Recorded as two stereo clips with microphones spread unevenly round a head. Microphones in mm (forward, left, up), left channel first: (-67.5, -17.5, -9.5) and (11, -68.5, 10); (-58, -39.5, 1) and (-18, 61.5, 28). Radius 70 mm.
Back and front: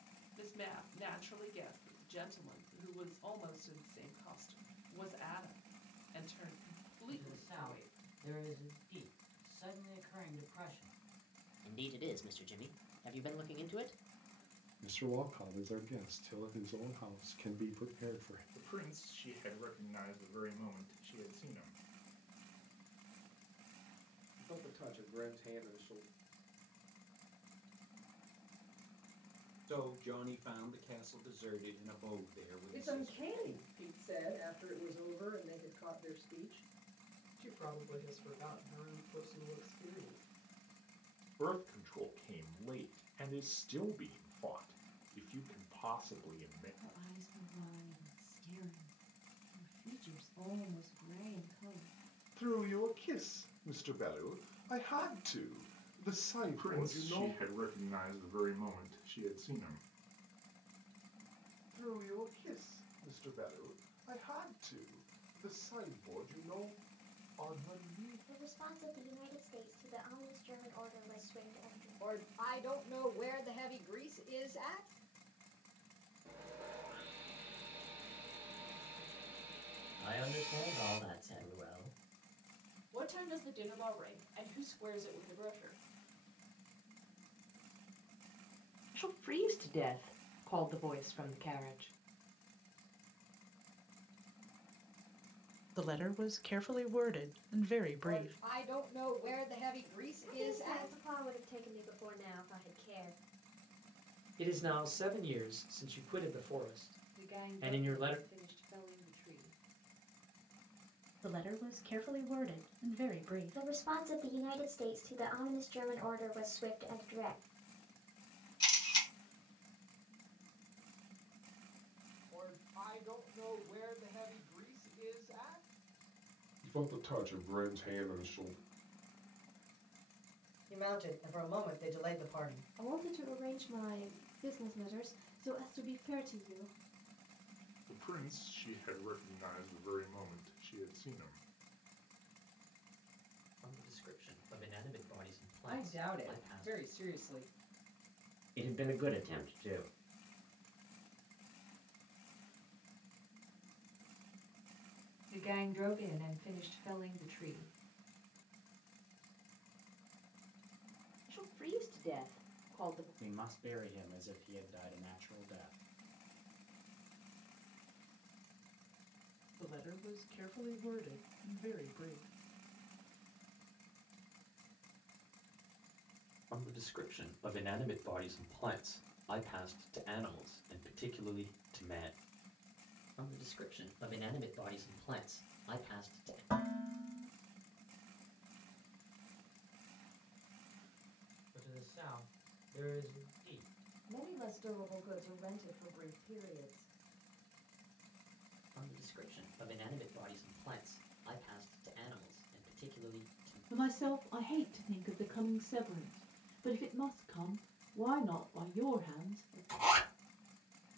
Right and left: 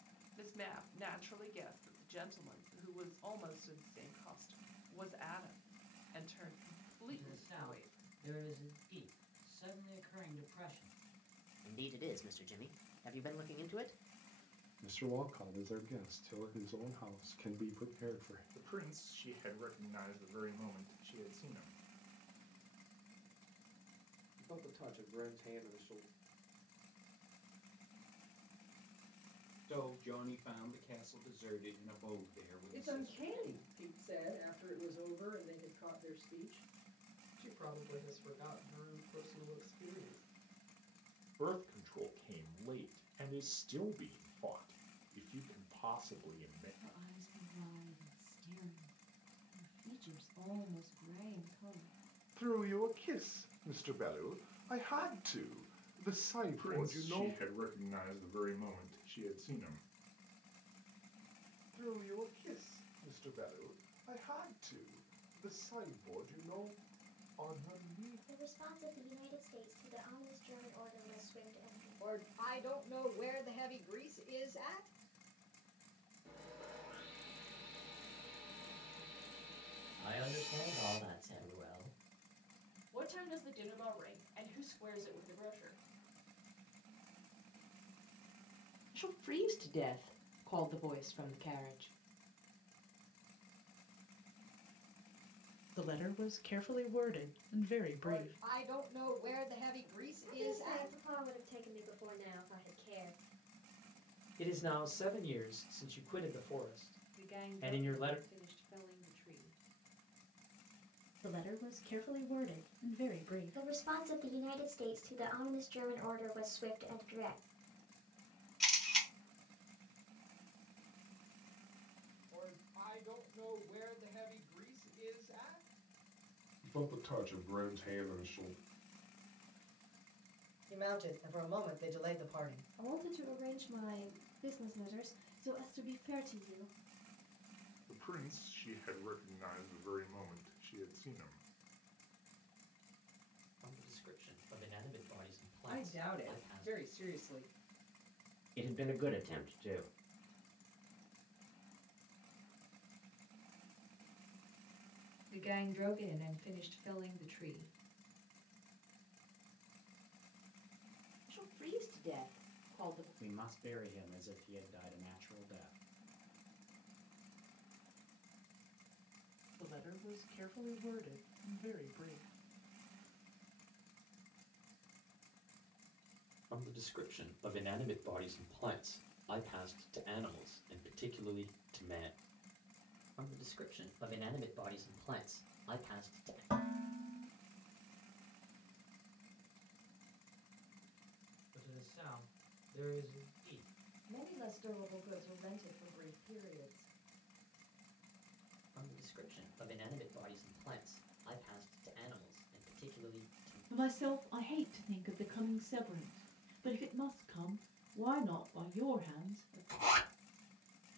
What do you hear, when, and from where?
0.4 s a woman speaking: 165° left, 0.7 m
7.1 s a man speaking: 40° left, 1.4 m
11.6 s a man speaking: straight behind, 0.5 m
14.8 s a man speaking: 5° right, 0.5 m
18.6 s a man speaking: 110° left, 0.8 m
24.4 s a man speaking: 10° left, 1.1 m
29.7 s a man speaking: 60° right, 0.7 m
32.7 s a woman speaking: 25° left, 1.1 m
37.4 s a woman speaking: 100° left, 1.3 m
41.4 s a man speaking: 65° left, 0.6 m
46.8 s a woman speaking: 95° left, 1.5 m
52.4 s a man speaking: 135° left, 0.6 m
56.5 s a man speaking: 65° right, 0.9 m
61.7 s a man speaking: 15° left, 1.0 m
68.3 s a woman speaking: 45° left, 1.2 m
72.0 s a woman speaking: 170° right, 0.7 m
76.2 s sawing: 15° left, 0.9 m
80.0 s a man speaking: 95° left, 1.4 m
82.9 s a woman speaking: 25° right, 1.0 m
88.9 s a woman speaking: 140° right, 0.7 m
95.8 s a woman speaking: 120° right, 0.5 m
98.0 s a woman speaking: 105° left, 1.2 m
100.3 s a woman speaking: 65° left, 1.2 m
104.4 s a man speaking: 35° right, 0.8 m
107.2 s a woman speaking: 5° right, 0.9 m
111.2 s a woman speaking: 90° right, 0.7 m
113.5 s a woman speaking: 35° left, 1.2 m
118.6 s a camera shutter: 135° left, 0.9 m
122.3 s a woman speaking: 35° left, 1.3 m
126.6 s a man speaking: 30° right, 1.0 m
130.7 s a man speaking: 90° left, 1.2 m
132.8 s a woman speaking: 45° left, 1.0 m
137.9 s a man speaking: 170° left, 0.6 m
143.6 s a man speaking: 80° left, 1.2 m
145.7 s a woman speaking: 80° right, 0.8 m
148.6 s a man speaking: 15° right, 0.6 m
155.3 s a woman speaking: 40° left, 1.4 m
161.3 s a woman speaking: 55° left, 0.9 m
163.2 s a man speaking: 15° left, 0.6 m
169.6 s a woman speaking: 175° left, 0.7 m
176.5 s a man speaking: 75° left, 1.0 m
183.2 s a man speaking: 115° left, 0.9 m
186.5 s dishes clattering: 30° left, 1.6 m
191.5 s a man speaking: 40° left, 1.3 m
194.1 s a woman speaking: 30° left, 1.2 m
198.8 s a man speaking: 20° right, 0.9 m
203.7 s a woman speaking: 70° left, 0.7 m
209.7 s a zipper: 40° left, 2.0 m